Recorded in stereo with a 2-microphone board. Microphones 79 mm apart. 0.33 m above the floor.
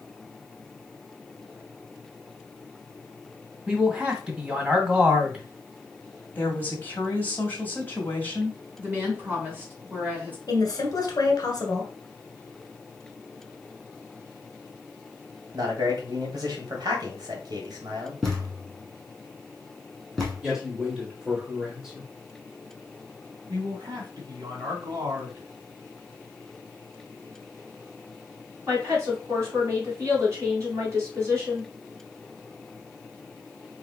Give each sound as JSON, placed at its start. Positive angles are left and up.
{"t": 3.7, "sound": "a man speaking", "side_deg": -5, "distance_m": 1.9}
{"t": 6.3, "sound": "a woman speaking", "side_deg": 20, "distance_m": 1.6}
{"t": 8.8, "sound": "a woman speaking", "side_deg": -25, "distance_m": 2.0}
{"t": 10.5, "sound": "a woman speaking", "side_deg": 45, "distance_m": 1.8}
{"t": 15.5, "sound": "a man speaking", "side_deg": -55, "distance_m": 1.8}
{"t": 18.2, "sound": "a thud", "side_deg": 0, "distance_m": 1.6}
{"t": 20.4, "sound": "a man speaking", "side_deg": -5, "distance_m": 1.2}
{"t": 23.5, "sound": "a man speaking", "side_deg": -55, "distance_m": 2.5}
{"t": 28.7, "sound": "a woman speaking", "side_deg": -40, "distance_m": 2.5}